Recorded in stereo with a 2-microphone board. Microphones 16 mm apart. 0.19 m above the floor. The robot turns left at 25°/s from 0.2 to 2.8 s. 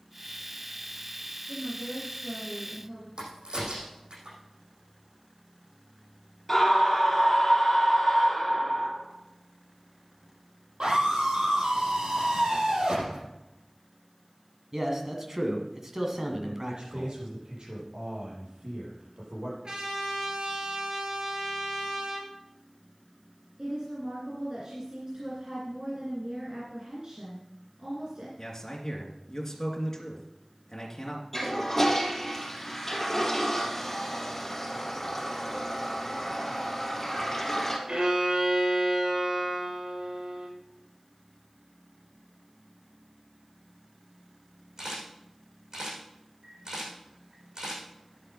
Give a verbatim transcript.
Yes, that's true. It still sounded impractical. His face was the picture of awe and fear, but for what... It is remarkable that she seems to have had more than a mere apprehension. Almost a... Yes, I hear. You have spoken the truth, and I cannot...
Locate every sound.
1.5 s a woman speaking: 5° right, 5 m; by 3.1 s 40° right, 5 m
3.2 s a crack: 65° right (ahead or behind), 6.5 m
6.5 s a scream: 20° left (ahead or behind), 4 m
10.8 s a scream: 65° right (ahead or behind), 7 m
14.7 s a man speaking: 30° right (ahead or behind), 2 m
16.6 s a man speaking: 60° right (ahead or behind), 6.5 m
19.6 s a trumpet: 50° right (ahead or behind), 3 m
23.6 s a woman speaking: 45° right (ahead or behind), 2.5 m
28.4 s a man speaking: 25° left (ahead or behind), 2.5 m
31.3 s a toilet flushing: 10° left (ahead or behind), 3 m
37.9 s a violin: 75° right (ahead or behind), 3 m
44.8 s a camera shutter: 35° right (ahead or behind), 6.5 m